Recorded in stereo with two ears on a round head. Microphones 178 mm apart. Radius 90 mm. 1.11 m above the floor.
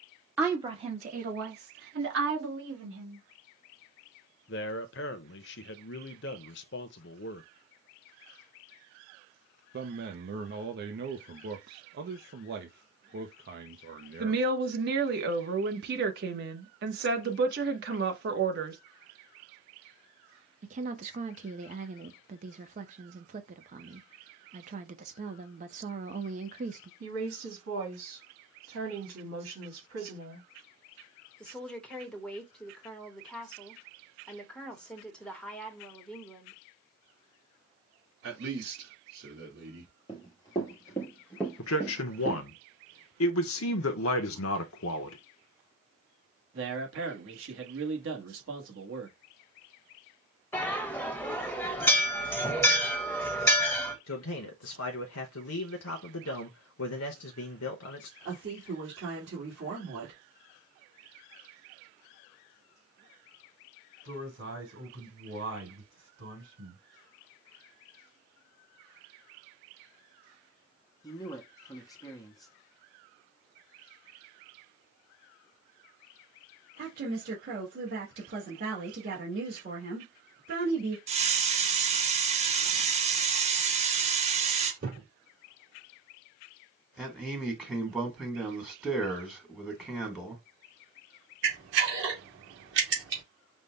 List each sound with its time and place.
0.4 s a woman speaking: 5° right (ahead or behind), 0.8 m; by 3.2 s 65° right (ahead or behind), 2.5 m
4.5 s a man speaking: 55° left (ahead or behind), 0.6 m
9.7 s a man speaking: 55° right (ahead or behind), 0.6 m
14.2 s a woman speaking: 50° right (ahead or behind), 0.9 m
20.6 s a woman speaking: 40° right (ahead or behind), 0.8 m
27.0 s a woman speaking: 80° right, 2 m
31.4 s a woman speaking: 5° left (ahead or behind), 1.3 m
38.2 s a man speaking: 55° right (ahead or behind), 1.8 m
40.1 s running footsteps: 25° left (ahead or behind), 1.5 m; by 42.4 s 15° right (ahead or behind), 1.1 m
41.6 s a man speaking: 75° left (ahead or behind), 0.6 m
46.5 s a man speaking: 65° right (ahead or behind), 1.4 m
50.5 s a bell: 10° left (ahead or behind), 1.4 m
54.1 s a man speaking: 75° left (ahead or behind), 0.7 m
58.2 s a woman speaking: 60° right (ahead or behind), 2 m
64.0 s a man speaking: 65° right (ahead or behind), 4 m
71.0 s a man speaking: 20° left (ahead or behind), 1.1 m
76.8 s a woman speaking: 50° right (ahead or behind), 1.6 m
81.1 s a hiss: 35° right (ahead or behind), 1.0 m
84.8 s a thud: 50° right (ahead or behind), 2.5 m
87.0 s a man speaking: centre (ahead or behind), 1.4 m
91.4 s a camera shutter: 60° right (ahead or behind), 2.5 m